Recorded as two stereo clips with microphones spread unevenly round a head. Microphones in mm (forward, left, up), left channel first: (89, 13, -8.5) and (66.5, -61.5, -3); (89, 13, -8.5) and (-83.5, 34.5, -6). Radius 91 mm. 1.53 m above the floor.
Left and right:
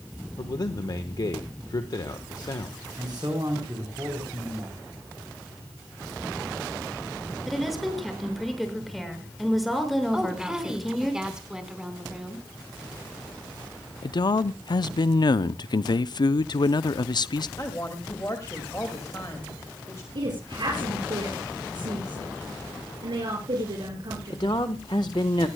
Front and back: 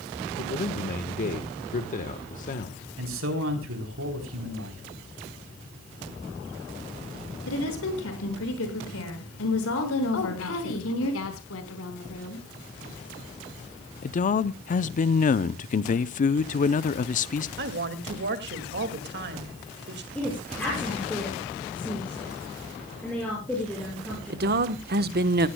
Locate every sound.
0.4 s a man speaking: 35° left, 1.3 m
3.0 s a man speaking: 175° right, 3.5 m
7.5 s a woman speaking: 20° right, 6 m
10.1 s a woman speaking: 25° right, 4.5 m
14.0 s a man speaking: 40° left, 0.6 m
17.6 s a woman speaking: 145° left, 2 m
20.1 s a woman speaking: 90° right, 6 m
24.3 s a man speaking: 140° left, 1.2 m